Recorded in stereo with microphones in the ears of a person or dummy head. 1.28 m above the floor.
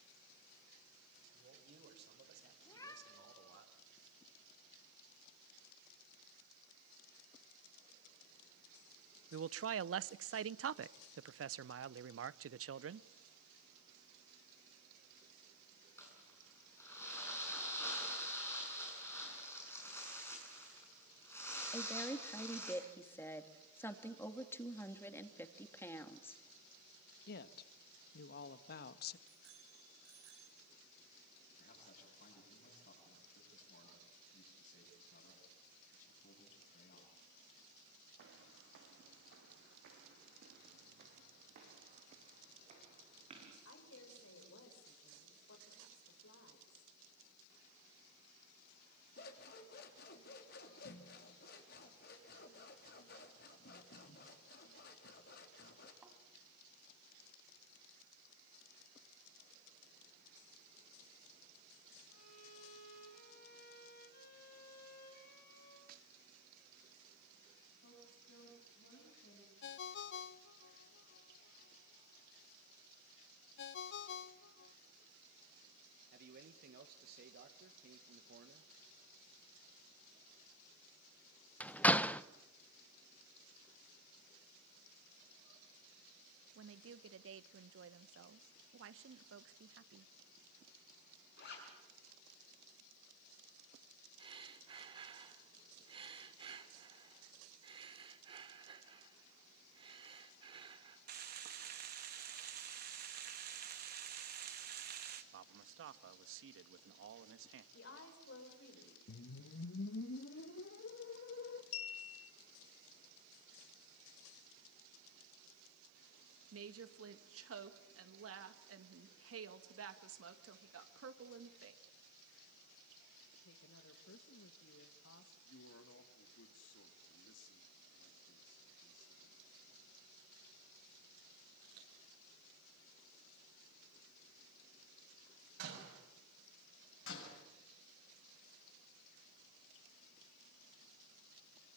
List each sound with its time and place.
1.3 s a man speaking: 60° right (ahead or behind), 5 m; by 3.6 s 65° right (ahead or behind), 3.5 m
2.6 s a cat meowing: 20° left (ahead or behind), 1.5 m
9.3 s a man speaking: 70° right (ahead or behind), 0.7 m
16.0 s crumpling: 15° left (ahead or behind), 6.5 m
21.7 s a woman speaking: 10° left (ahead or behind), 2.5 m
27.3 s a woman speaking: 60° left (ahead or behind), 1.2 m
29.3 s a bicycle bell: 70° right (ahead or behind), 6 m
31.6 s a man speaking: 60° left (ahead or behind), 8 m
38.2 s footsteps: 75° right (ahead or behind), 5 m; by 43.5 s 35° right (ahead or behind), 7 m
43.6 s a woman speaking: 85° left, 4.5 m
49.2 s scissors: 60° left (ahead or behind), 3 m
56.0 s a thud: 10° right (ahead or behind), 3.5 m
62.1 s a violin: 55° left (ahead or behind), 4.5 m
65.9 s tapping: 55° right (ahead or behind), 1.4 m
67.8 s a woman speaking: 70° left (ahead or behind), 8.5 m
69.6 s a ringtone: 70° left (ahead or behind), 0.6 m
76.1 s a man speaking: 60° right (ahead or behind), 1.6 m
81.6 s a door slam: 10° left (ahead or behind), 0.6 m
86.5 s a woman speaking: 70° right (ahead or behind), 1.2 m
91.4 s a zipper: 65° left (ahead or behind), 6.5 m
94.2 s breathing: 30° right (ahead or behind), 1.5 m
101.1 s frying: 50° right (ahead or behind), 1.8 m
105.3 s a man speaking: 75° right (ahead or behind), 1.2 m
107.7 s a woman speaking: 75° left (ahead or behind), 4 m
109.1 s a whoosh: 65° left (ahead or behind), 1.0 m
111.7 s a clink: 35° left (ahead or behind), 3 m
116.5 s a woman speaking: 80° right, 2 m
123.4 s a woman speaking: 75° left (ahead or behind), 1.6 m
125.5 s a man speaking: 80° left, 2.0 m
131.6 s a camera shutter: 85° right, 9.5 m
135.6 s a door slam: 75° right (ahead or behind), 6.5 m
137.0 s a door slam: 75° left (ahead or behind), 6 m